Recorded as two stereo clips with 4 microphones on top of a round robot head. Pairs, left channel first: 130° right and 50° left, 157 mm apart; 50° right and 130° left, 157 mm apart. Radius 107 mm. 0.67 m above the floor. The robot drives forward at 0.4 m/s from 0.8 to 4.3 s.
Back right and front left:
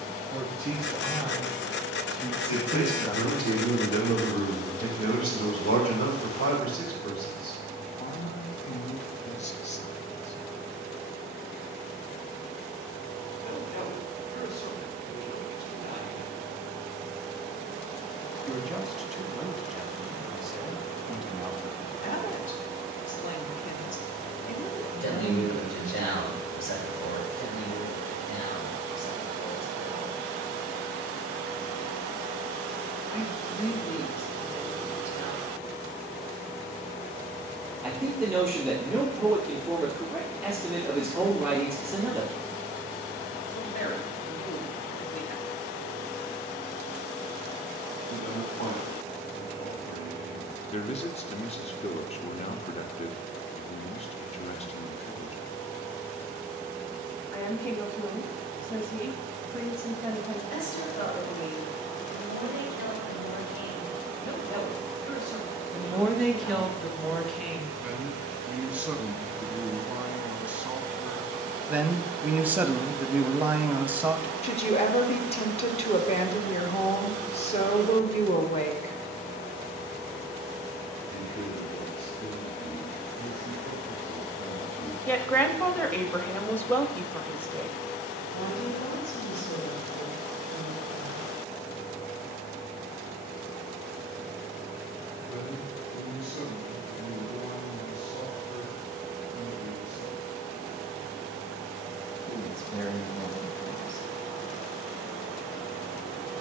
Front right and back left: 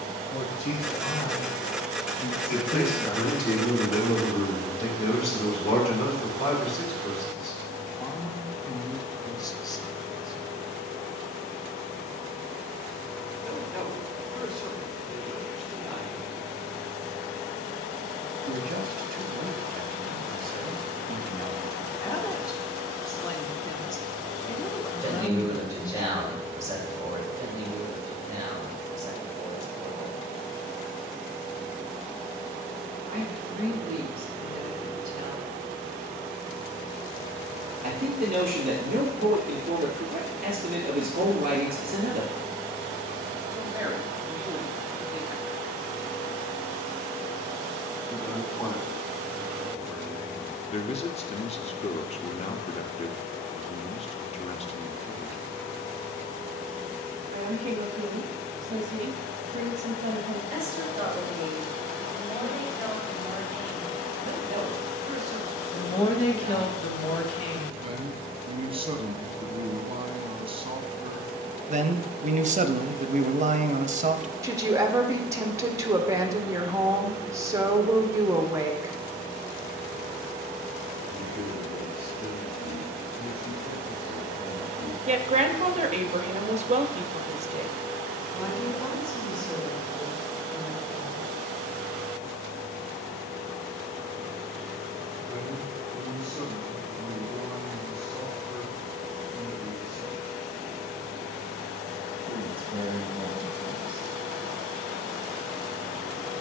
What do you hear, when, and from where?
0.3 s a man speaking: 20° right, 1.1 m; by 3.3 s 115° right, 0.7 m
2.5 s a man speaking: 85° right, 3 m; by 7.6 s 100° right, 3 m
7.8 s a woman speaking: 110° right, 0.7 m
13.4 s a man speaking: 145° right, 2.5 m
18.4 s a man speaking: 140° left, 0.9 m
21.8 s a woman speaking: 115° right, 1.3 m
25.0 s a man speaking: 165° right, 3.5 m
27.4 s a man speaking: 165° right, 3 m
33.1 s a woman speaking: 160° left, 2.5 m
37.8 s a man speaking: 140° left, 2.5 m
43.5 s a man speaking: 160° right, 1.1 m
48.1 s a man speaking: 125° right, 1.5 m
50.7 s a man speaking: 90° right, 0.7 m
57.3 s a woman speaking: 160° left, 1.7 m
60.5 s a woman speaking: 170° right, 3.5 m
62.1 s a woman speaking: 135° right, 3.5 m
64.2 s a man speaking: 170° left, 2.5 m
65.7 s a woman speaking: 40° right, 1.2 m
67.8 s a man speaking: 125° left, 0.9 m
71.7 s a man speaking: 125° left, 0.6 m
74.4 s a woman speaking: 165° right, 1.0 m
81.0 s a man speaking: straight behind, 3.5 m
85.1 s a woman speaking: 155° left, 0.8 m
88.3 s a woman speaking: 135° right, 2.5 m
95.3 s a man speaking: 160° right, 1.8 m
102.3 s a man speaking: 155° left, 1.0 m